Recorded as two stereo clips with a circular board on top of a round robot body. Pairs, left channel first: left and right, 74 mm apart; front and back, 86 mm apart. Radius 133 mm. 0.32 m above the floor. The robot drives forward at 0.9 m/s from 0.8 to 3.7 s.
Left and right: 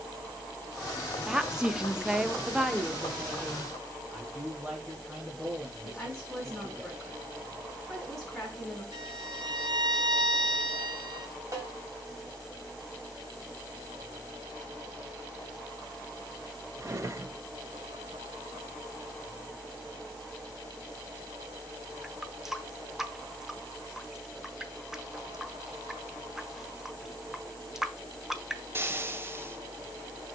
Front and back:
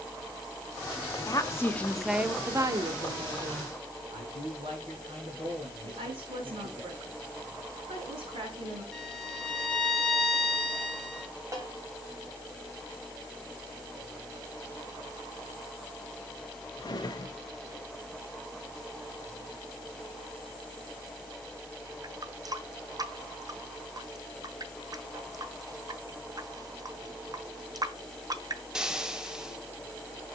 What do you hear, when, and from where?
1.3 s a woman speaking: 10° right, 1.1 m; by 3.7 s 175° right, 1.7 m
4.1 s a man speaking: 165° right, 4.5 m
5.8 s a woman speaking: straight behind, 3.5 m
8.9 s a violin: 80° right, 1.2 m
11.5 s a snare drum: 125° right, 3 m
16.8 s a drawer: 40° right, 0.7 m
22.0 s a running tap: 170° right, 1.0 m
28.8 s frying: 105° right, 1.1 m